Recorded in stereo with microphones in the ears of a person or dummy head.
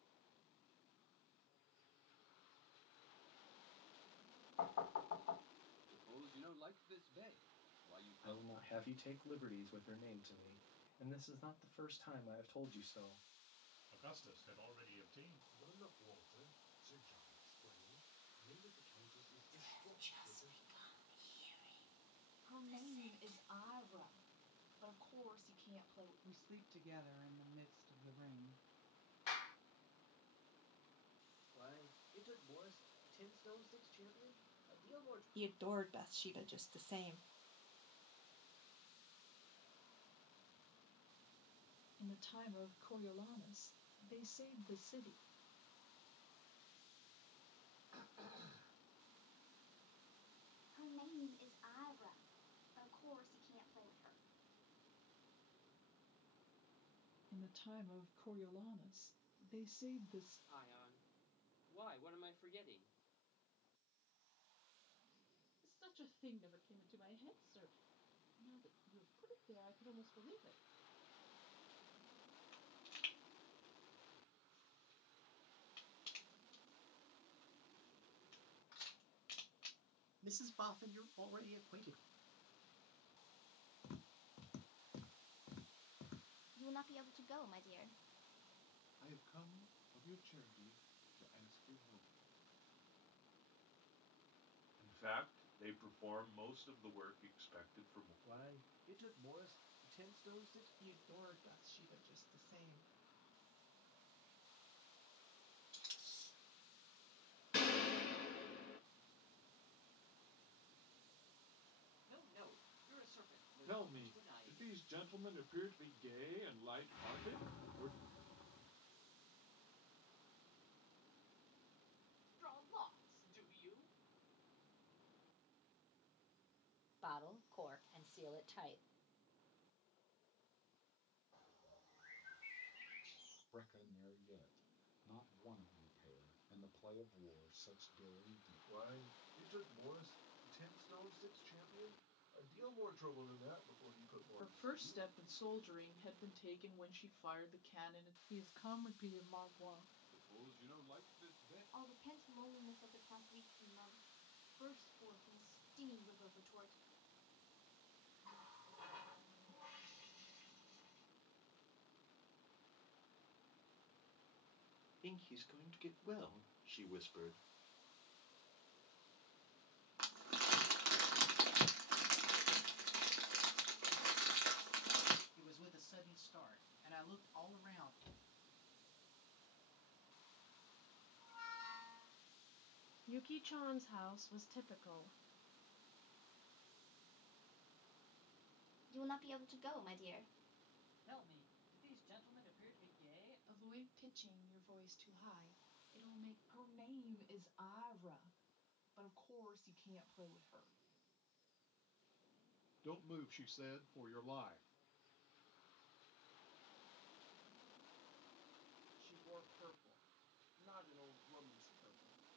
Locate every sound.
4.6 s knocking: 50° left (ahead or behind), 1.1 m
5.9 s a man speaking: 30° right (ahead or behind), 0.8 m
8.2 s a man speaking: 30° left (ahead or behind), 0.6 m
13.9 s a man speaking: 35° right (ahead or behind), 1.1 m
15.5 s a man speaking: 35° left (ahead or behind), 1.0 m
19.5 s whispering: 45° right (ahead or behind), 1.2 m
22.4 s a woman speaking: 40° right (ahead or behind), 1.0 m
26.2 s a woman speaking: 60° right (ahead or behind), 0.5 m
29.3 s a clap: 45° left (ahead or behind), 0.8 m
31.5 s a man speaking: 30° left (ahead or behind), 1.0 m
35.4 s a woman speaking: 30° right (ahead or behind), 0.5 m
42.0 s a woman speaking: 65° left (ahead or behind), 0.8 m
47.9 s throat clearing: 20° right (ahead or behind), 1.1 m
50.7 s a woman speaking: 55° left (ahead or behind), 1.1 m
57.3 s a woman speaking: 5° right (ahead or behind), 0.6 m
60.5 s a man speaking: 20° left (ahead or behind), 0.9 m
65.6 s a woman speaking: 5° left (ahead or behind), 0.8 m
72.5 s a pop: 25° left (ahead or behind), 0.9 m
78.7 s a crack: 40° left (ahead or behind), 0.8 m
80.2 s a man speaking: 85° right, 0.6 m
83.8 s tapping: 75° left (ahead or behind), 0.7 m
86.6 s a woman speaking: 60° left (ahead or behind), 0.5 m
89.0 s a man speaking: 20° left (ahead or behind), 0.5 m
94.8 s a man speaking: centre (ahead or behind), 0.6 m
98.2 s a man speaking: 45° right (ahead or behind), 0.6 m
100.8 s a woman speaking: 65° right (ahead or behind), 0.9 m
105.7 s tape being pulled: 20° right (ahead or behind), 0.5 m
107.5 s a gunshot: 40° left (ahead or behind), 1.4 m
112.1 s a man speaking: 35° right (ahead or behind), 0.8 m
113.7 s a man speaking: 30° right (ahead or behind), 0.8 m
116.9 s a whoosh: 50° left (ahead or behind), 0.6 m
122.4 s a woman speaking: 45° left (ahead or behind), 1.0 m
127.0 s a woman speaking: centre (ahead or behind), 0.7 m
131.3 s a bird: 20° left (ahead or behind), 0.8 m
133.5 s a man speaking: 20° left (ahead or behind), 1.2 m
138.7 s a man speaking: 40° right (ahead or behind), 0.9 m
144.4 s a woman speaking: 50° left (ahead or behind), 0.8 m
148.3 s a woman speaking: 55° left (ahead or behind), 0.7 m
150.1 s a man speaking: 40° right (ahead or behind), 0.9 m
151.7 s a woman speaking: 60° left (ahead or behind), 1.1 m
158.2 s a running tap: 5° right (ahead or behind), 1.1 m
165.0 s a man speaking: 5° left (ahead or behind), 1.0 m
170.0 s crumpling: 60° right (ahead or behind), 0.6 m
175.4 s a man speaking: 45° left (ahead or behind), 1.3 m
178.0 s a cupboard door: 20° left (ahead or behind), 1.3 m
181.2 s a squeak: 15° left (ahead or behind), 1.5 m
183.1 s a woman speaking: 40° left (ahead or behind), 0.5 m
188.9 s a woman speaking: centre (ahead or behind), 1.2 m
191.1 s a man speaking: 10° right (ahead or behind), 1.0 m
193.5 s a woman speaking: 55° right (ahead or behind), 1.1 m
196.5 s a woman speaking: 5° right (ahead or behind), 1.3 m
202.8 s a man speaking: 10° left (ahead or behind), 0.7 m
209.0 s a woman speaking: 25° right (ahead or behind), 0.7 m